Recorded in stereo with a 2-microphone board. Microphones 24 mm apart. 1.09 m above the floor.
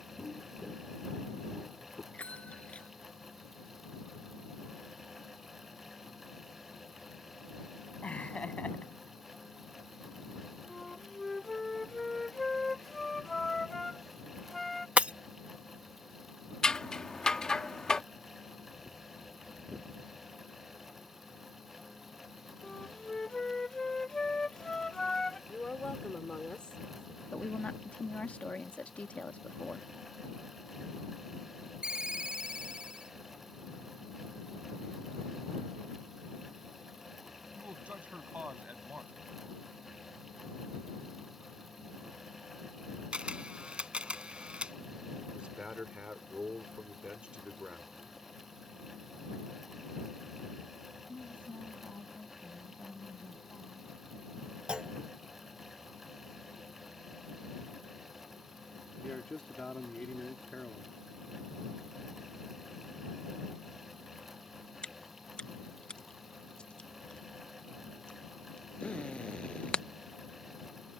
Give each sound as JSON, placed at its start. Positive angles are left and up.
{"t": 0.2, "sound": "footsteps", "side_deg": 65}
{"t": 2.1, "sound": "a bell", "side_deg": 75}
{"t": 8.0, "sound": "laughter", "side_deg": 90}
{"t": 10.7, "sound": "a flute", "side_deg": 5}
{"t": 15.0, "sound": "breaking glass", "side_deg": -60}
{"t": 16.6, "sound": "scissors", "side_deg": 35}
{"t": 18.6, "sound": "breathing", "side_deg": -55}
{"t": 22.6, "sound": "a flute", "side_deg": 30}
{"t": 25.5, "sound": "a woman speaking", "side_deg": 45}
{"t": 27.3, "sound": "a woman speaking", "side_deg": 85}
{"t": 31.8, "sound": "a ringtone", "side_deg": -40}
{"t": 37.5, "sound": "a man speaking", "side_deg": -85}
{"t": 43.1, "sound": "a camera shutter", "side_deg": -50}
{"t": 45.3, "sound": "a man speaking", "side_deg": -55}
{"t": 51.1, "sound": "a woman speaking", "side_deg": 85}
{"t": 54.7, "sound": "a clunk", "side_deg": -45}
{"t": 59.0, "sound": "a man speaking", "side_deg": 45}
{"t": 64.8, "sound": "chewing", "side_deg": 45}
{"t": 68.8, "sound": "a drill", "side_deg": 60}